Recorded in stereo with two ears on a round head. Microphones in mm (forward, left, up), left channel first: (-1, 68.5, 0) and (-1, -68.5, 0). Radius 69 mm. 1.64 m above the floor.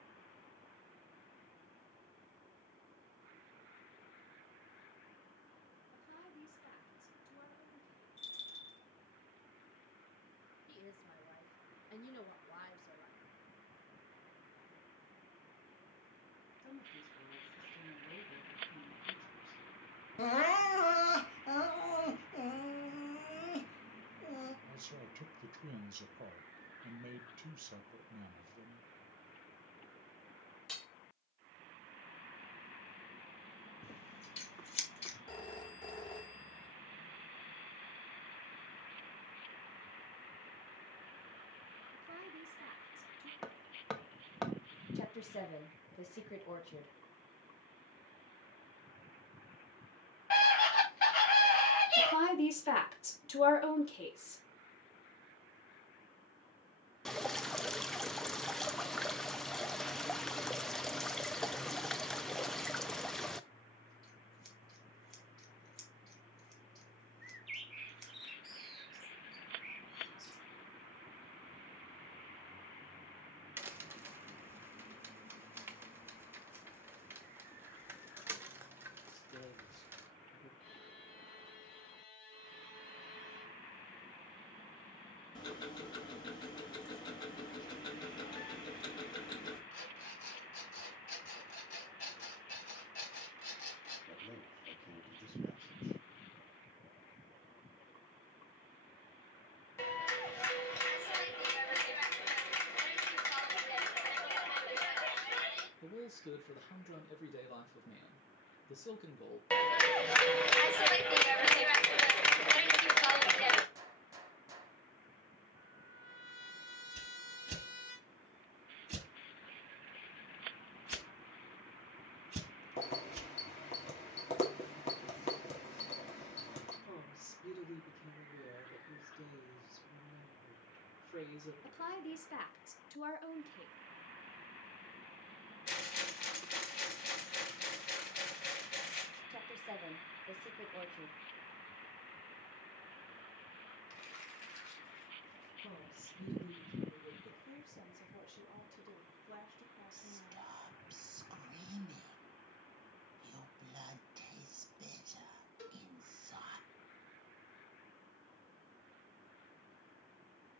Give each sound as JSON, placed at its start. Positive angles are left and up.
{"t": 5.9, "sound": "a woman speaking", "side_deg": 55, "distance_m": 2.5}
{"t": 8.2, "sound": "a bell", "side_deg": 50, "distance_m": 3.0}
{"t": 10.7, "sound": "a woman speaking", "side_deg": 65, "distance_m": 1.1}
{"t": 16.6, "sound": "a woman speaking", "side_deg": 65, "distance_m": 2.5}
{"t": 20.2, "sound": "crying", "side_deg": 50, "distance_m": 0.9}
{"t": 24.6, "sound": "a man speaking", "side_deg": -60, "distance_m": 1.1}
{"t": 30.7, "sound": "hammering", "side_deg": 5, "distance_m": 1.4}
{"t": 33.8, "sound": "scissors", "side_deg": 40, "distance_m": 1.4}
{"t": 35.3, "sound": "a phone ringing", "side_deg": 30, "distance_m": 1.3}
{"t": 41.9, "sound": "a woman speaking", "side_deg": -80, "distance_m": 1.2}
{"t": 43.4, "sound": "hammering", "side_deg": 0, "distance_m": 1.0}
{"t": 45.0, "sound": "a woman speaking", "side_deg": 45, "distance_m": 2.5}
{"t": 50.3, "sound": "a scream", "side_deg": 60, "distance_m": 2.5}
{"t": 52.0, "sound": "a woman speaking", "side_deg": 45, "distance_m": 3.0}
{"t": 57.0, "sound": "dripping", "side_deg": 5, "distance_m": 0.5}
{"t": 63.5, "sound": "scissors", "side_deg": 5, "distance_m": 2.5}
{"t": 67.2, "sound": "a bird", "side_deg": 0, "distance_m": 1.1}
{"t": 73.6, "sound": "a crack", "side_deg": -15, "distance_m": 0.7}
{"t": 79.1, "sound": "a man speaking", "side_deg": 50, "distance_m": 1.6}
{"t": 80.6, "sound": "a violin", "side_deg": 85, "distance_m": 3.5}
{"t": 85.3, "sound": "ticking", "side_deg": 30, "distance_m": 1.1}
{"t": 89.7, "sound": "an alarm clock", "side_deg": 60, "distance_m": 4.5}
{"t": 94.1, "sound": "a man speaking", "side_deg": 25, "distance_m": 2.5}
{"t": 99.8, "sound": "a clap", "side_deg": 20, "distance_m": 2.5}
{"t": 105.8, "sound": "a man speaking", "side_deg": 45, "distance_m": 2.0}
{"t": 109.5, "sound": "a clap", "side_deg": 10, "distance_m": 0.8}
{"t": 113.8, "sound": "a gunshot", "side_deg": -20, "distance_m": 1.2}
{"t": 115.5, "sound": "a trumpet", "side_deg": 80, "distance_m": 4.0}
{"t": 117.0, "sound": "a whoosh", "side_deg": -45, "distance_m": 1.5}
{"t": 122.8, "sound": "keys jangling", "side_deg": 45, "distance_m": 2.0}
{"t": 126.8, "sound": "a woman speaking", "side_deg": 60, "distance_m": 4.0}
{"t": 131.6, "sound": "a woman speaking", "side_deg": 55, "distance_m": 1.4}
{"t": 135.7, "sound": "a rattle", "side_deg": 70, "distance_m": 5.0}
{"t": 139.3, "sound": "a woman speaking", "side_deg": -5, "distance_m": 1.6}
{"t": 143.9, "sound": "crumpling", "side_deg": 50, "distance_m": 2.0}
{"t": 145.6, "sound": "a woman speaking", "side_deg": 85, "distance_m": 3.5}
{"t": 147.2, "sound": "a woman speaking", "side_deg": 60, "distance_m": 3.0}
{"t": 149.9, "sound": "whispering", "side_deg": -30, "distance_m": 1.0}
{"t": 155.6, "sound": "a cowbell", "side_deg": 60, "distance_m": 4.0}